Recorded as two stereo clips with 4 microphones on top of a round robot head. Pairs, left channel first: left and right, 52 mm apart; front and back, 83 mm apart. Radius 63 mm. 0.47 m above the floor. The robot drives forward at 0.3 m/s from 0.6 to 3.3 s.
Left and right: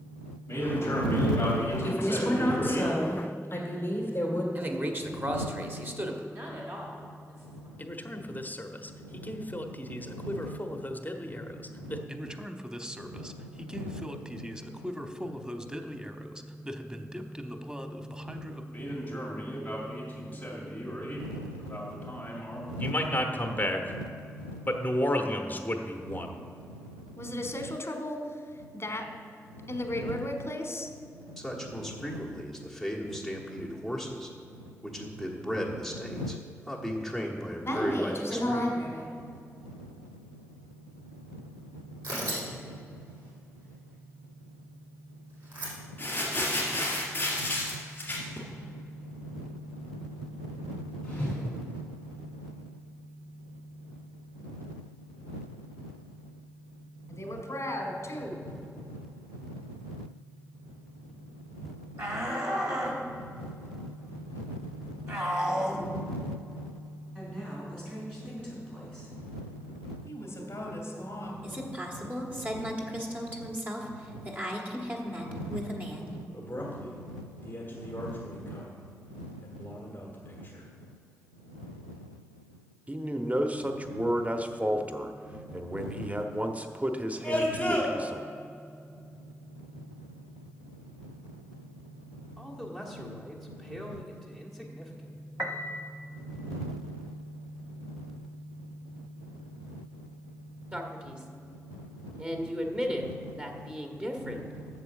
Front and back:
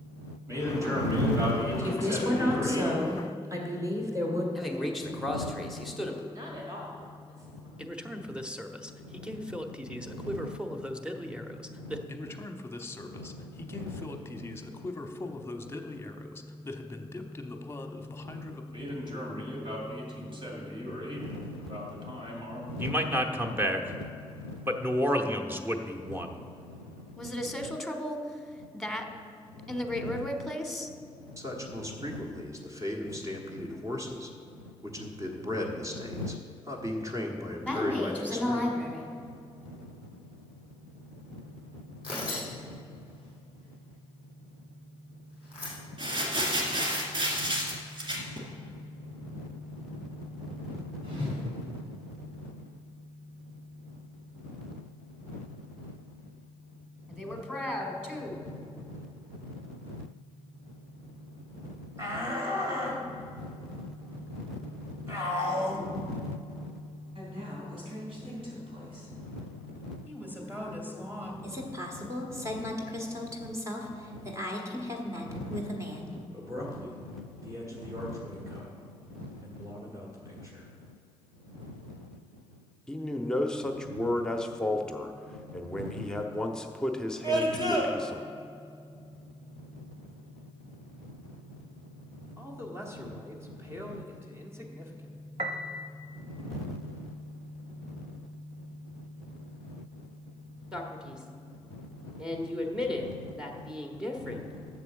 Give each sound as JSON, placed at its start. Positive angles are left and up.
{"t": 0.5, "sound": "a man speaking", "azimuth_deg": 130, "distance_m": 3.5}
{"t": 1.8, "sound": "a woman speaking", "azimuth_deg": 125, "distance_m": 1.9}
{"t": 4.5, "sound": "a man speaking", "azimuth_deg": -90, "distance_m": 1.2}
{"t": 6.3, "sound": "a woman speaking", "azimuth_deg": -135, "distance_m": 1.8}
{"t": 7.8, "sound": "a man speaking", "azimuth_deg": 110, "distance_m": 0.9}
{"t": 12.1, "sound": "a man speaking", "azimuth_deg": -30, "distance_m": 0.9}
{"t": 18.7, "sound": "a man speaking", "azimuth_deg": 160, "distance_m": 2.5}
{"t": 22.8, "sound": "a man speaking", "azimuth_deg": 125, "distance_m": 1.0}
{"t": 27.2, "sound": "a woman speaking", "azimuth_deg": 90, "distance_m": 1.2}
{"t": 31.4, "sound": "a man speaking", "azimuth_deg": 180, "distance_m": 1.5}
{"t": 37.6, "sound": "a woman speaking", "azimuth_deg": 105, "distance_m": 2.0}
{"t": 42.0, "sound": "tearing paper", "azimuth_deg": -100, "distance_m": 4.0}
{"t": 46.0, "sound": "crumpling", "azimuth_deg": 155, "distance_m": 2.0}
{"t": 51.0, "sound": "a whoosh", "azimuth_deg": 175, "distance_m": 3.5}
{"t": 57.1, "sound": "a woman speaking", "azimuth_deg": 100, "distance_m": 1.7}
{"t": 62.0, "sound": "a shout", "azimuth_deg": -120, "distance_m": 2.5}
{"t": 67.2, "sound": "a woman speaking", "azimuth_deg": -155, "distance_m": 4.0}
{"t": 70.0, "sound": "a woman speaking", "azimuth_deg": 115, "distance_m": 2.5}
{"t": 71.4, "sound": "a woman speaking", "azimuth_deg": -135, "distance_m": 1.5}
{"t": 76.3, "sound": "a man speaking", "azimuth_deg": 140, "distance_m": 1.6}
{"t": 82.9, "sound": "a man speaking", "azimuth_deg": -75, "distance_m": 0.8}
{"t": 87.2, "sound": "a scream", "azimuth_deg": 160, "distance_m": 2.0}
{"t": 92.4, "sound": "a man speaking", "azimuth_deg": -170, "distance_m": 1.4}
{"t": 95.4, "sound": "a piano", "azimuth_deg": -150, "distance_m": 0.5}
{"t": 100.7, "sound": "a man speaking", "azimuth_deg": -110, "distance_m": 1.3}